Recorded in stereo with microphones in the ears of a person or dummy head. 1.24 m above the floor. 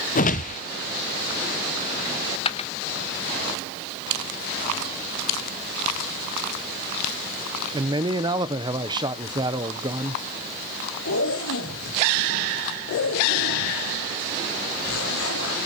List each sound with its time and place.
0.1 s a whoosh: 40° left (ahead or behind), 0.6 m
2.0 s a dropped coin: 30° left (ahead or behind), 0.8 m
7.7 s a man speaking: 20° right (ahead or behind), 0.8 m
11.1 s a zipper: 80° left, 3 m